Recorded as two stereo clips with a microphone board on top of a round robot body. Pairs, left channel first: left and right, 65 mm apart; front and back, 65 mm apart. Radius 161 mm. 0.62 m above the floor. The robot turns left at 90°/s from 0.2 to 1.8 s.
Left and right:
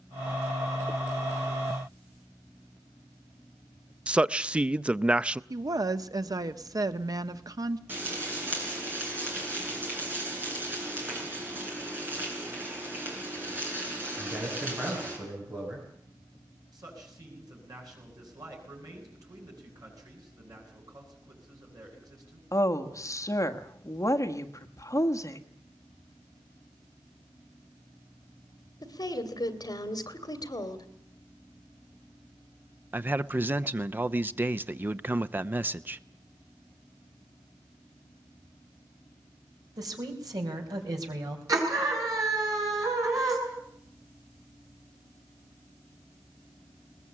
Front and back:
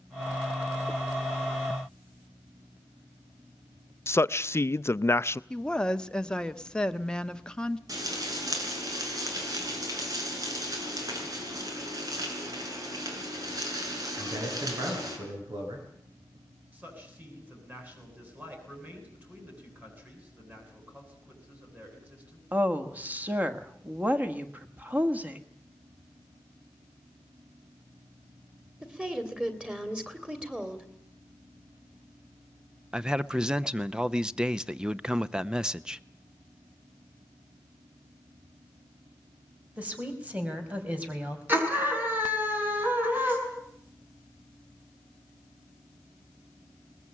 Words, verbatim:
Such seeds of national. He was, as I have said, a man of conscience. Such seeds of national dislike remains between the two countries, the natural consequences of their existence. Oh, sir, what are you proposing? The fate of the good town is quickly told. I've had a presentiment all these days that you would come with that message. The sweet singer of Israel.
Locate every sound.
4.1 s a man speaking: 25° right, 0.7 m
5.5 s a woman speaking: 75° right, 1.2 m
7.9 s frying: 155° right, 6 m
14.2 s a man speaking: 150° right, 9.5 m
16.7 s a man speaking: 115° right, 9 m
22.5 s a woman speaking: 120° left, 1.7 m
28.8 s a woman speaking: 105° left, 2.5 m
32.9 s a man speaking: 110° right, 0.9 m
39.8 s a woman speaking: 110° right, 4 m
41.5 s a scream: 120° right, 7 m